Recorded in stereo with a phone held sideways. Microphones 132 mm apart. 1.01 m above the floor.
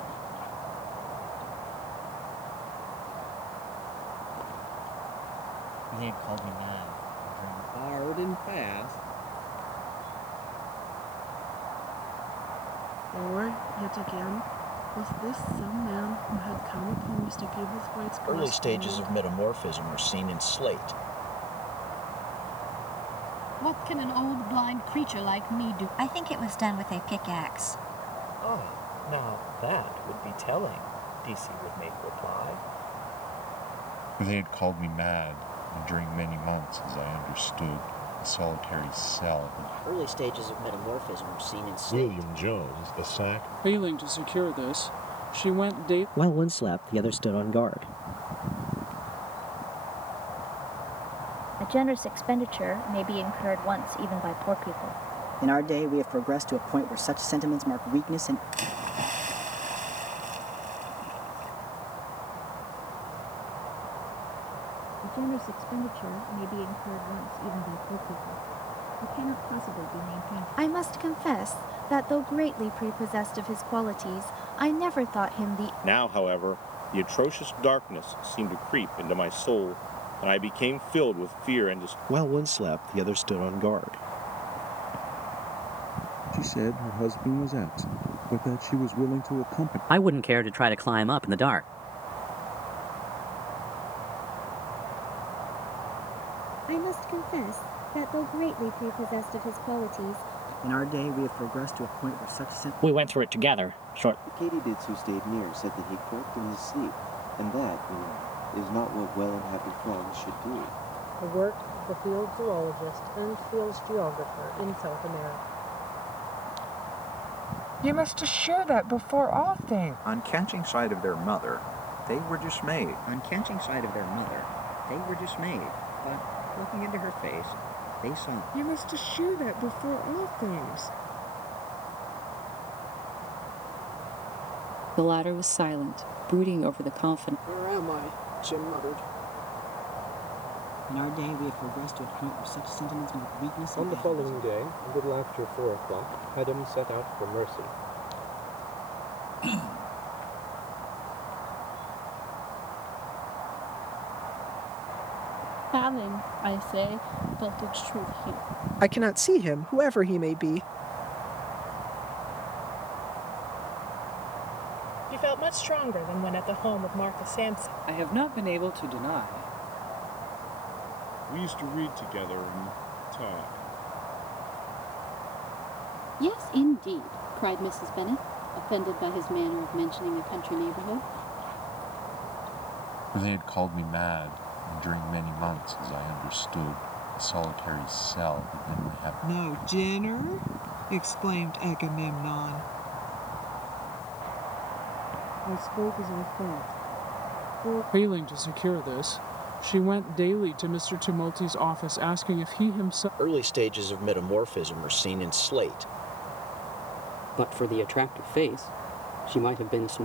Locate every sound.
5.9 s a man speaking: 55° right (ahead or behind); by 7.6 s 35° right (ahead or behind)
7.7 s a woman speaking: 60° left (ahead or behind)
13.1 s a woman speaking: 5° right (ahead or behind)
18.3 s a man speaking: 60° left (ahead or behind)
23.6 s a woman speaking: 60° left (ahead or behind)
26.0 s a woman speaking: 5° right (ahead or behind)
28.4 s a man speaking: 60° left (ahead or behind)
34.2 s a man speaking: 85° left
39.9 s a man speaking: 60° right (ahead or behind)
41.9 s a man speaking: 85° left
43.6 s a woman speaking: 40° right (ahead or behind)
46.2 s a man speaking: 45° left (ahead or behind)
51.6 s a woman speaking: 10° right (ahead or behind)
55.4 s a man speaking: 25° right (ahead or behind)
58.5 s a splash: 75° right (ahead or behind)
65.0 s a woman speaking: 90° left
70.6 s a woman speaking: 5° left (ahead or behind)
75.8 s a man speaking: 65° left (ahead or behind)
82.1 s a man speaking: 60° right (ahead or behind)
86.3 s a man speaking: 25° left (ahead or behind)
89.9 s a man speaking: 20° right (ahead or behind)
96.7 s a woman speaking: 50° left (ahead or behind)
100.6 s a man speaking: 15° left (ahead or behind)
102.8 s a man speaking: 55° right (ahead or behind)
104.3 s a man speaking: 55° left (ahead or behind)
111.2 s a woman speaking: 25° right (ahead or behind)
117.8 s a woman speaking: 10° right (ahead or behind)
120.0 s a man speaking: 20° left (ahead or behind)
123.1 s a man speaking: 80° left
128.5 s a woman speaking: 75° left (ahead or behind)
135.0 s a woman speaking: 65° right (ahead or behind)
137.5 s a woman speaking: 60° right (ahead or behind)
140.9 s a man speaking: 45° left (ahead or behind)
143.8 s a man speaking: 65° right (ahead or behind)
149.4 s throat clearing: 40° left (ahead or behind)
155.7 s a woman speaking: 40° right (ahead or behind)
158.8 s a man speaking: centre (ahead or behind)
165.1 s a woman speaking: 75° left (ahead or behind)
167.9 s a man speaking: 65° right (ahead or behind)
171.3 s a man speaking: 65° left (ahead or behind)
176.2 s a woman speaking: 50° left (ahead or behind)
183.1 s a man speaking: 40° left (ahead or behind)
189.2 s a woman speaking: 60° left (ahead or behind)
195.4 s a woman speaking: 25° left (ahead or behind)
197.9 s a woman speaking: 30° right (ahead or behind)
203.2 s a man speaking: 60° right (ahead or behind)
207.4 s a man speaking: 65° left (ahead or behind)